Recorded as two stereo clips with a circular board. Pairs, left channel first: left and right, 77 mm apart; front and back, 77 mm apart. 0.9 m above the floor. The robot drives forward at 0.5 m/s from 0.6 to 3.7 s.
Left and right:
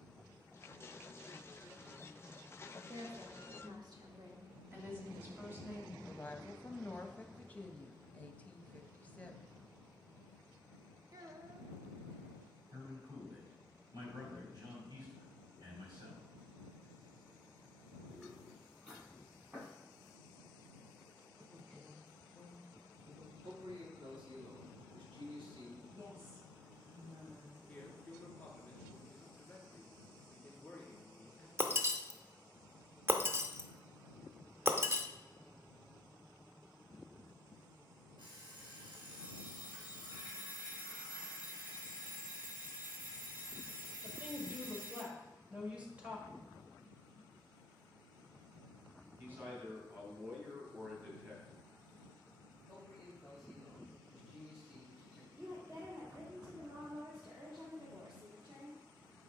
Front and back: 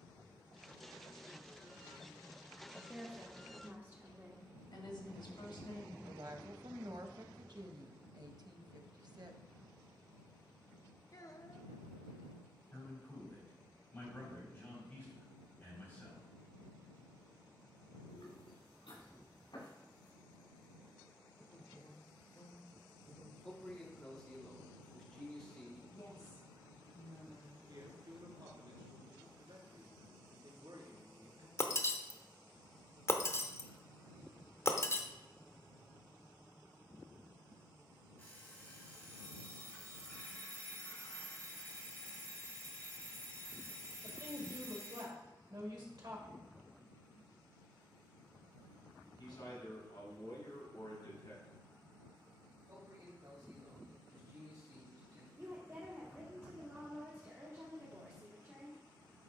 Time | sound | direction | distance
2.9 | a woman speaking | 100° right | 1.5 m
4.7 | a woman speaking | 25° right | 1.7 m
6.0 | a woman speaking | 160° left | 0.7 m
11.1 | a child speaking | 45° right | 0.8 m
12.7 | a man speaking | 65° right | 4 m
18.1 | footsteps | 15° right | 3.5 m
21.5 | a man speaking | 50° right | 3.5 m
23.4 | a man speaking | 85° right | 2 m
25.9 | a woman speaking | 40° right | 4 m
27.7 | a man speaking | 170° left | 2.5 m
31.6 | breaking glass | 40° right | 0.6 m
38.2 | an alarm clock | 75° right | 3.5 m
44.0 | a woman speaking | 165° right | 1.9 m
49.2 | a man speaking | 25° right | 3 m
52.7 | a man speaking | 170° right | 2.5 m
55.4 | a woman speaking | 125° right | 2 m